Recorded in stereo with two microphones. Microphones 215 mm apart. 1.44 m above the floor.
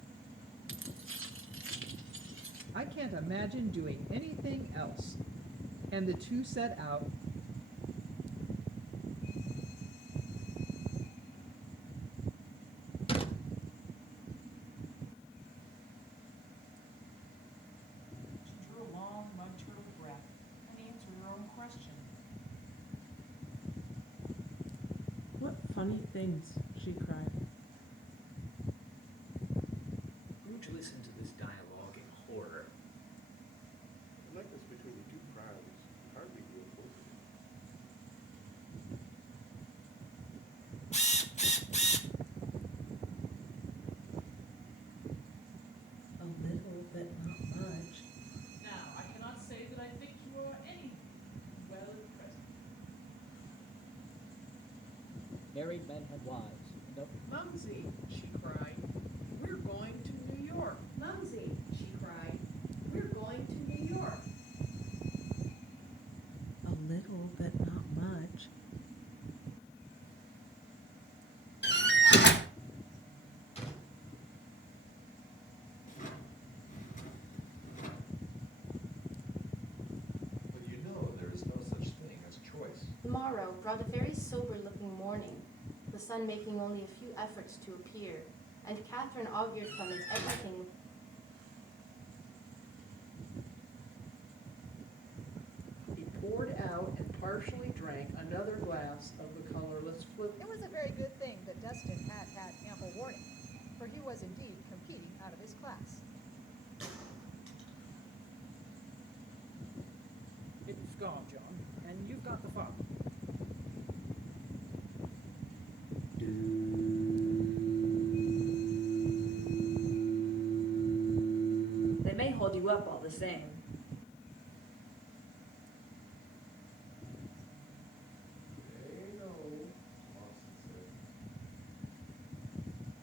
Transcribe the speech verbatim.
I can't imagine doing anything else. And the two set out. She drew a long mud turtle breath and answered her own question. What funny things, she cried. Scrooge listened to this dialogue in horror. The likeness between the two crowds hardly be appropriate. A little, but not much. Now, I cannot say that I think you are any well at present. Married men had wives. No. Mumsy, she cried, we're going to New York. Mumsy, she cried, we're going to New York. A little, but not much. But you know there is no such thing as choice. The morrow brought a very sober-looking morning, the sun making only a few efforts to appear, and Catherine augured from it everything. He poured out and partially drank another glass of the colorless fluid. It was a very good thing that Dustin had had ample warning, for he was indeed competing out of his class. It's gone, John, and you've got the fun. They may hold you up all the same.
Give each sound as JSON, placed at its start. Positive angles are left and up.
{"t": 0.7, "sound": "keys jangling", "side_deg": -75, "distance_m": 1.2}
{"t": 2.7, "sound": "a woman speaking", "side_deg": -60, "distance_m": 0.9}
{"t": 13.1, "sound": "a door slam", "side_deg": 25, "distance_m": 1.3}
{"t": 18.4, "sound": "a woman speaking", "side_deg": 30, "distance_m": 8.0}
{"t": 25.4, "sound": "a woman speaking", "side_deg": 70, "distance_m": 1.2}
{"t": 30.4, "sound": "a man speaking", "side_deg": 85, "distance_m": 4.0}
{"t": 34.2, "sound": "a man speaking", "side_deg": 40, "distance_m": 3.5}
{"t": 40.9, "sound": "a drill", "side_deg": 30, "distance_m": 1.7}
{"t": 46.2, "sound": "a woman speaking", "side_deg": 70, "distance_m": 6.0}
{"t": 48.6, "sound": "a woman speaking", "side_deg": 50, "distance_m": 6.0}
{"t": 55.5, "sound": "a man speaking", "side_deg": 30, "distance_m": 1.0}
{"t": 57.3, "sound": "a woman speaking", "side_deg": 65, "distance_m": 3.5}
{"t": 61.0, "sound": "a woman speaking", "side_deg": 55, "distance_m": 6.0}
{"t": 66.7, "sound": "a woman speaking", "side_deg": 75, "distance_m": 1.1}
{"t": 71.6, "sound": "a door slam", "side_deg": 55, "distance_m": 1.5}
{"t": 73.5, "sound": "a door slam", "side_deg": 30, "distance_m": 7.0}
{"t": 75.8, "sound": "a drawer", "side_deg": 35, "distance_m": 5.0}
{"t": 80.5, "sound": "a man speaking", "side_deg": 45, "distance_m": 7.5}
{"t": 83.0, "sound": "a woman speaking", "side_deg": 15, "distance_m": 5.5}
{"t": 89.6, "sound": "a door slam", "side_deg": 10, "distance_m": 6.0}
{"t": 96.0, "sound": "a woman speaking", "side_deg": 45, "distance_m": 4.5}
{"t": 100.4, "sound": "a woman speaking", "side_deg": 15, "distance_m": 1.3}
{"t": 106.8, "sound": "a gunshot", "side_deg": -5, "distance_m": 9.5}
{"t": 110.7, "sound": "a man speaking", "side_deg": -50, "distance_m": 1.2}
{"t": 116.2, "sound": "singing", "side_deg": 60, "distance_m": 7.0}
{"t": 122.0, "sound": "a woman speaking", "side_deg": 85, "distance_m": 4.0}
{"t": 128.6, "sound": "a man speaking", "side_deg": 10, "distance_m": 7.0}